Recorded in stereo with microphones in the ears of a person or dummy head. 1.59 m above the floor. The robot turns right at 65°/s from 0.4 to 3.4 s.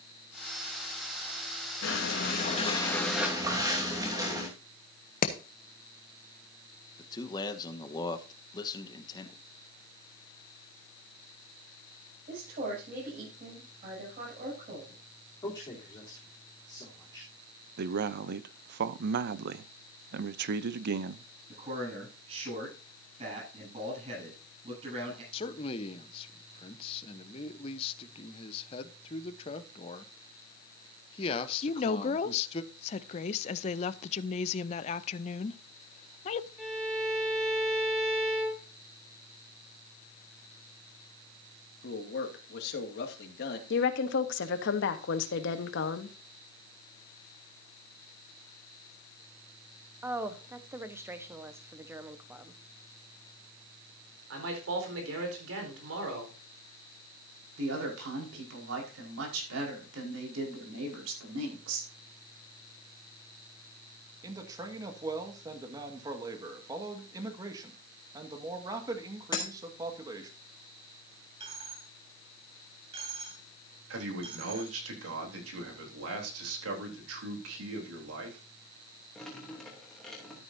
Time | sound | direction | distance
1.8 | breathing | 90° left | 3 m
5.2 | hammering | 55° left (ahead or behind) | 1.0 m
7.0 | a man speaking | 20° left (ahead or behind) | 1.2 m
12.3 | a woman speaking | 55° right (ahead or behind) | 7 m
15.4 | a man speaking | 25° left (ahead or behind) | 3 m
17.8 | a man speaking | 55° right (ahead or behind) | 0.7 m
21.5 | a man speaking | 40° right (ahead or behind) | 9 m
25.3 | a man speaking | 25° left (ahead or behind) | 1.0 m
31.6 | a woman speaking | 35° left (ahead or behind) | 0.6 m
36.6 | a violin | 5° right (ahead or behind) | 4.5 m
41.8 | a man speaking | 55° left (ahead or behind) | 2 m
43.7 | a woman speaking | 70° left (ahead or behind) | 1.1 m
50.0 | a woman speaking | 10° right (ahead or behind) | 1.1 m
54.3 | a man speaking | 80° right | 4 m
57.6 | a woman speaking | 85° right | 5 m
64.2 | a man speaking | 25° right (ahead or behind) | 2.0 m
69.3 | breaking glass | 25° left (ahead or behind) | 1.8 m
71.4 | a dropped coin | 30° right (ahead or behind) | 3 m
73.9 | a man speaking | 80° right | 3.5 m
79.2 | dripping | 5° left (ahead or behind) | 3 m